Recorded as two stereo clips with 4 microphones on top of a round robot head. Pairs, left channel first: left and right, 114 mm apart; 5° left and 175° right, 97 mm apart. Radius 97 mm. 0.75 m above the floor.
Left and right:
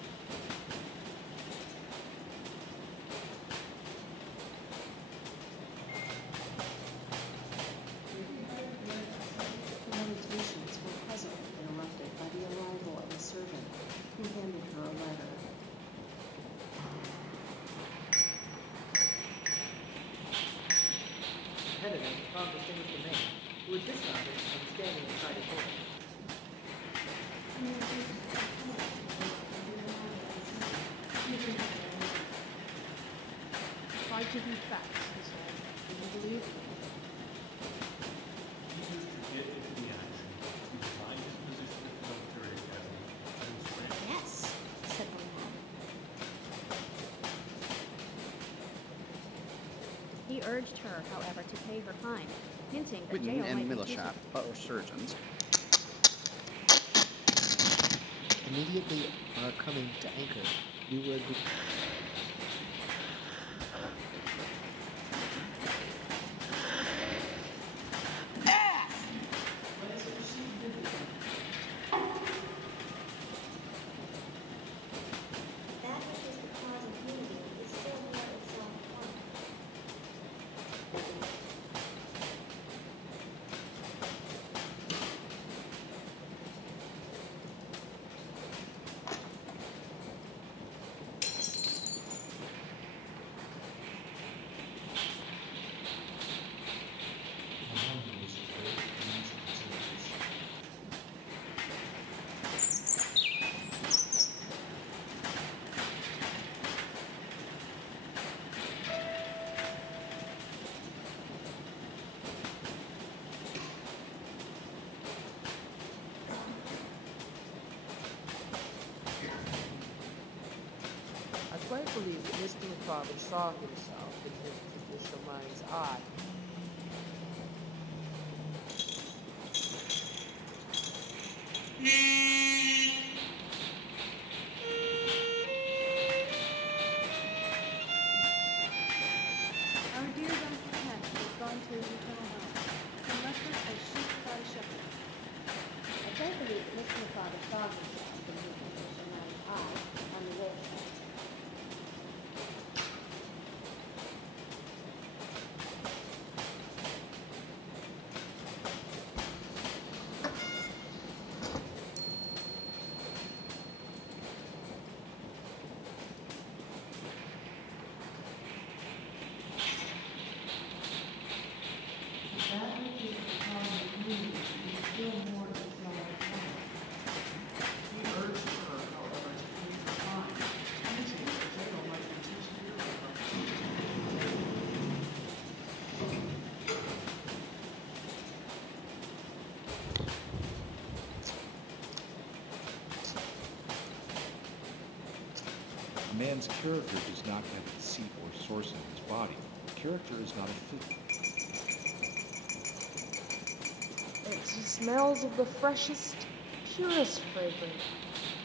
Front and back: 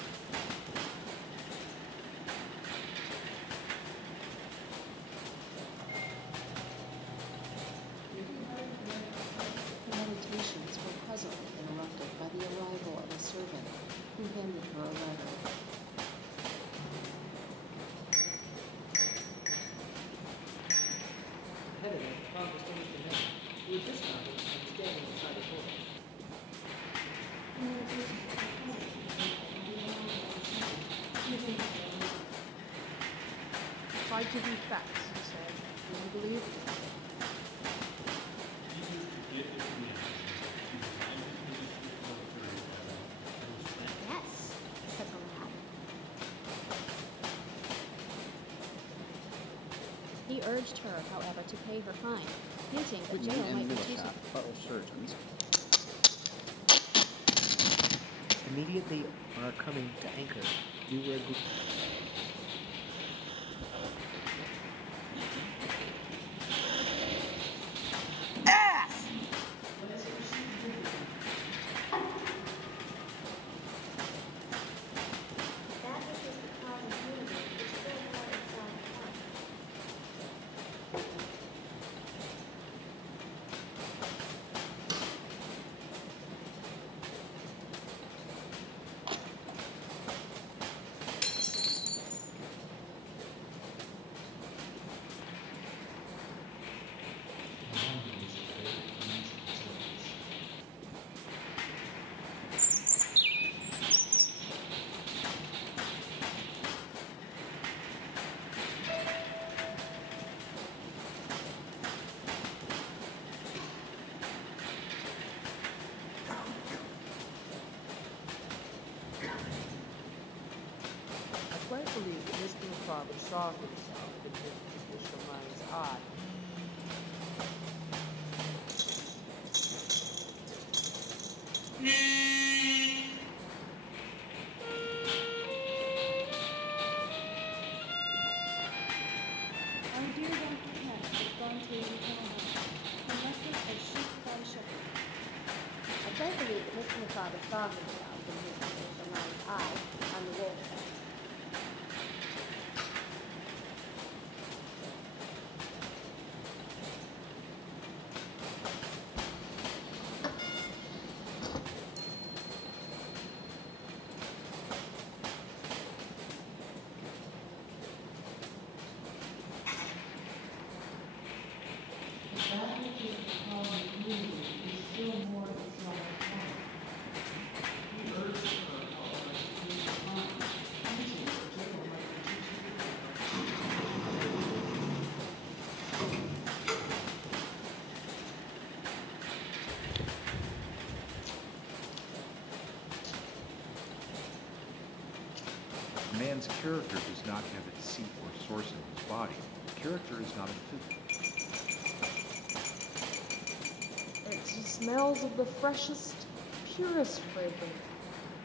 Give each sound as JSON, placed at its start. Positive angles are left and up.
{"t": 5.8, "sound": "a microwave", "azimuth_deg": 135, "distance_m": 3.5}
{"t": 8.1, "sound": "a woman speaking", "azimuth_deg": -90, "distance_m": 7.0}
{"t": 9.9, "sound": "a woman speaking", "azimuth_deg": 150, "distance_m": 2.0}
{"t": 16.8, "sound": "a bicycle bell", "azimuth_deg": -10, "distance_m": 5.0}
{"t": 21.7, "sound": "a man speaking", "azimuth_deg": 20, "distance_m": 3.0}
{"t": 27.6, "sound": "a woman speaking", "azimuth_deg": 150, "distance_m": 10.0}
{"t": 34.0, "sound": "a woman speaking", "azimuth_deg": 135, "distance_m": 1.5}
{"t": 38.7, "sound": "a man speaking", "azimuth_deg": 35, "distance_m": 6.5}
{"t": 44.0, "sound": "a woman speaking", "azimuth_deg": -75, "distance_m": 1.1}
{"t": 50.3, "sound": "a woman speaking", "azimuth_deg": 165, "distance_m": 0.7}
{"t": 53.1, "sound": "a man speaking", "azimuth_deg": 0, "distance_m": 0.8}
{"t": 55.4, "sound": "tape being pulled", "azimuth_deg": 35, "distance_m": 1.0}
{"t": 58.4, "sound": "a man speaking", "azimuth_deg": -120, "distance_m": 0.9}
{"t": 61.5, "sound": "whispering", "azimuth_deg": -170, "distance_m": 1.0}
{"t": 68.4, "sound": "a shout", "azimuth_deg": 120, "distance_m": 0.9}
{"t": 69.8, "sound": "a woman speaking", "azimuth_deg": -20, "distance_m": 6.0}
{"t": 71.8, "sound": "knocking", "azimuth_deg": -55, "distance_m": 1.9}
{"t": 75.7, "sound": "a woman speaking", "azimuth_deg": -70, "distance_m": 4.5}
{"t": 80.9, "sound": "tapping", "azimuth_deg": 70, "distance_m": 3.0}
{"t": 84.9, "sound": "a snare drum", "azimuth_deg": 135, "distance_m": 2.5}
{"t": 89.0, "sound": "crushing", "azimuth_deg": 155, "distance_m": 1.6}
{"t": 91.2, "sound": "dishes clattering", "azimuth_deg": 85, "distance_m": 1.2}
{"t": 97.7, "sound": "a man speaking", "azimuth_deg": -60, "distance_m": 4.5}
{"t": 102.6, "sound": "a bird", "azimuth_deg": 120, "distance_m": 0.6}
{"t": 108.9, "sound": "a piano", "azimuth_deg": 160, "distance_m": 4.0}
{"t": 113.5, "sound": "a snare drum", "azimuth_deg": -100, "distance_m": 5.0}
{"t": 116.2, "sound": "a cough", "azimuth_deg": 90, "distance_m": 8.0}
{"t": 121.5, "sound": "a woman speaking", "azimuth_deg": -40, "distance_m": 1.1}
{"t": 126.1, "sound": "a phone buzzing", "azimuth_deg": 85, "distance_m": 1.2}
{"t": 128.7, "sound": "a clink", "azimuth_deg": 130, "distance_m": 1.6}
{"t": 131.8, "sound": "a car horn", "azimuth_deg": -105, "distance_m": 5.5}
{"t": 134.6, "sound": "a violin", "azimuth_deg": -70, "distance_m": 0.7}
{"t": 139.9, "sound": "a woman speaking", "azimuth_deg": 180, "distance_m": 1.8}
{"t": 146.0, "sound": "a woman speaking", "azimuth_deg": 70, "distance_m": 1.6}
{"t": 152.8, "sound": "a splash", "azimuth_deg": -80, "distance_m": 4.0}
{"t": 159.2, "sound": "a sliding door", "azimuth_deg": 35, "distance_m": 1.8}
{"t": 161.7, "sound": "a chime", "azimuth_deg": -110, "distance_m": 1.6}
{"t": 169.7, "sound": "writing", "azimuth_deg": 70, "distance_m": 3.0}
{"t": 172.3, "sound": "a woman speaking", "azimuth_deg": 155, "distance_m": 7.5}
{"t": 177.9, "sound": "a woman speaking", "azimuth_deg": -35, "distance_m": 8.0}
{"t": 183.2, "sound": "a sliding door", "azimuth_deg": 95, "distance_m": 5.5}
{"t": 189.7, "sound": "chewing", "azimuth_deg": -25, "distance_m": 1.1}
{"t": 196.1, "sound": "a man speaking", "azimuth_deg": -80, "distance_m": 1.2}
{"t": 200.9, "sound": "cutlery clinking", "azimuth_deg": 25, "distance_m": 0.9}
{"t": 204.2, "sound": "a woman speaking", "azimuth_deg": -40, "distance_m": 1.3}